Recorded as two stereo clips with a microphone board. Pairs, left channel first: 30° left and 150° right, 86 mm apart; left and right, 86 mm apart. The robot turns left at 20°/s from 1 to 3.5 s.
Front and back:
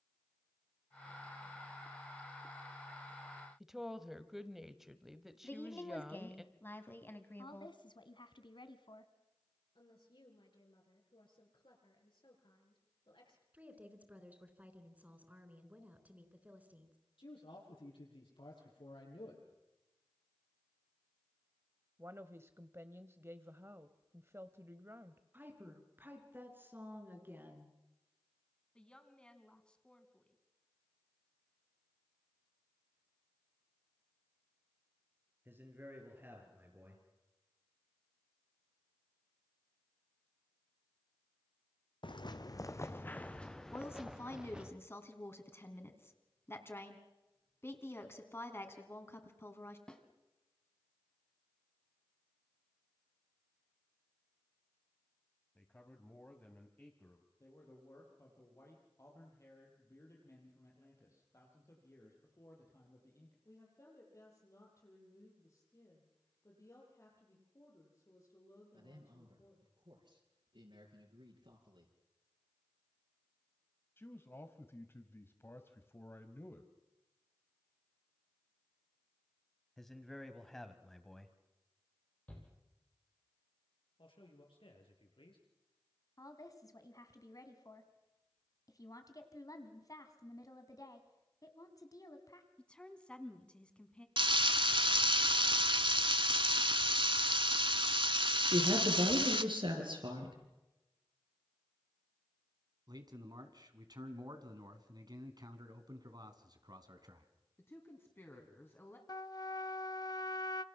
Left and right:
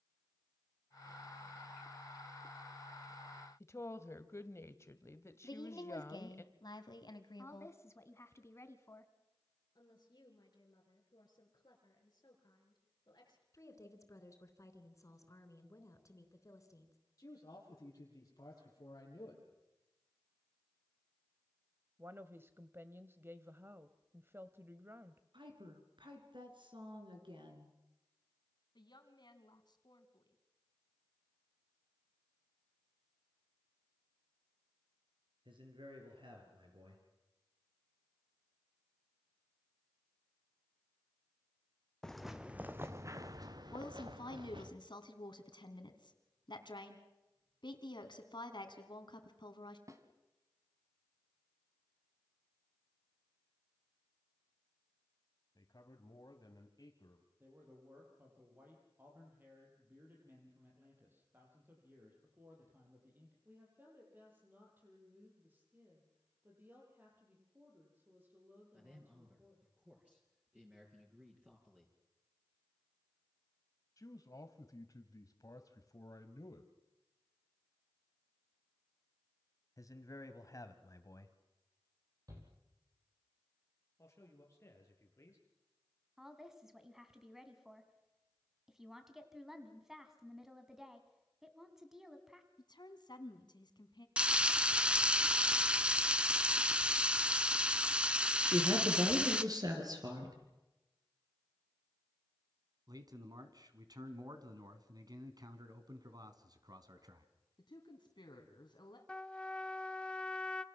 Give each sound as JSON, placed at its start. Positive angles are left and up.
{"t": 3.6, "sound": "a woman speaking", "azimuth_deg": 125, "distance_m": 1.3}
{"t": 5.4, "sound": "a woman speaking", "azimuth_deg": 90, "distance_m": 2.0}
{"t": 7.4, "sound": "a woman speaking", "azimuth_deg": 35, "distance_m": 2.0}
{"t": 9.8, "sound": "a woman speaking", "azimuth_deg": 50, "distance_m": 6.0}
{"t": 13.5, "sound": "a woman speaking", "azimuth_deg": 140, "distance_m": 3.5}
{"t": 17.2, "sound": "a man speaking", "azimuth_deg": 45, "distance_m": 8.0}
{"t": 22.0, "sound": "a woman speaking", "azimuth_deg": -120, "distance_m": 1.0}
{"t": 25.3, "sound": "a woman speaking", "azimuth_deg": -85, "distance_m": 4.5}
{"t": 28.8, "sound": "a woman speaking", "azimuth_deg": 110, "distance_m": 3.0}
{"t": 35.5, "sound": "a man speaking", "azimuth_deg": -85, "distance_m": 6.5}
{"t": 42.0, "sound": "footsteps", "azimuth_deg": 5, "distance_m": 1.2}
{"t": 43.7, "sound": "a woman speaking", "azimuth_deg": 90, "distance_m": 3.0}
{"t": 49.9, "sound": "a snare drum", "azimuth_deg": -50, "distance_m": 2.0}
{"t": 55.5, "sound": "a man speaking", "azimuth_deg": 90, "distance_m": 2.0}
{"t": 57.4, "sound": "a man speaking", "azimuth_deg": -25, "distance_m": 8.5}
{"t": 63.5, "sound": "a woman speaking", "azimuth_deg": -25, "distance_m": 9.0}
{"t": 68.7, "sound": "a man speaking", "azimuth_deg": -165, "distance_m": 5.0}
{"t": 74.0, "sound": "a man speaking", "azimuth_deg": 80, "distance_m": 1.6}
{"t": 79.8, "sound": "a man speaking", "azimuth_deg": 115, "distance_m": 1.8}
{"t": 82.3, "sound": "a shout", "azimuth_deg": -40, "distance_m": 9.0}
{"t": 84.0, "sound": "a man speaking", "azimuth_deg": 35, "distance_m": 5.5}
{"t": 86.2, "sound": "a woman speaking", "azimuth_deg": -5, "distance_m": 2.5}
{"t": 92.6, "sound": "a woman speaking", "azimuth_deg": 105, "distance_m": 2.5}
{"t": 94.2, "sound": "frying", "azimuth_deg": -165, "distance_m": 1.0}
{"t": 98.4, "sound": "a woman speaking", "azimuth_deg": -130, "distance_m": 5.5}
{"t": 102.9, "sound": "a man speaking", "azimuth_deg": -120, "distance_m": 2.5}
{"t": 107.6, "sound": "a woman speaking", "azimuth_deg": 90, "distance_m": 3.0}
{"t": 109.1, "sound": "a trumpet", "azimuth_deg": 15, "distance_m": 0.6}